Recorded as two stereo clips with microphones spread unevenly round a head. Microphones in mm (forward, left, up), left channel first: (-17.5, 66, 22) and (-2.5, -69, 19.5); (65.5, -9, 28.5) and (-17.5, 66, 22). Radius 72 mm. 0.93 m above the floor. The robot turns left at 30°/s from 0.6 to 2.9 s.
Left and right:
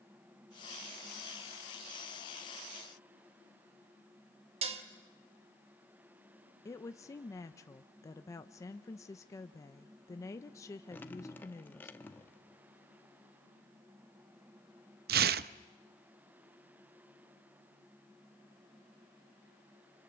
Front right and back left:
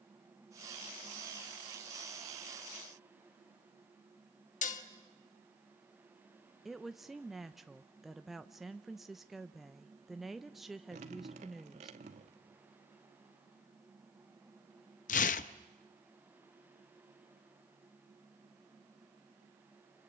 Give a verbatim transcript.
It would seem natural that about San Francisco Bay, the natives should have used canoes.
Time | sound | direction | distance
4.6 | dishes clattering | 35° right | 1.2 m
6.7 | a woman speaking | 60° left | 0.7 m
10.9 | dripping | 175° left | 1.2 m
15.1 | tearing paper | 65° right | 0.6 m